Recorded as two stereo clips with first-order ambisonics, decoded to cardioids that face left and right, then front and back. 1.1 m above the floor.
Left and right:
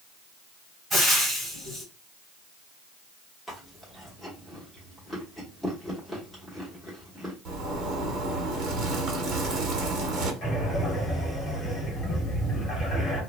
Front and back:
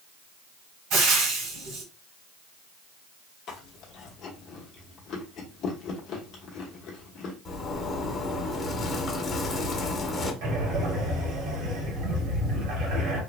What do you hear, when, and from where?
0.9 s frying: 175° right, 1.9 m
3.5 s chewing: 5° left, 0.9 m
7.5 s a zipper: 65° right, 1.2 m
10.4 s breathing: 165° left, 1.5 m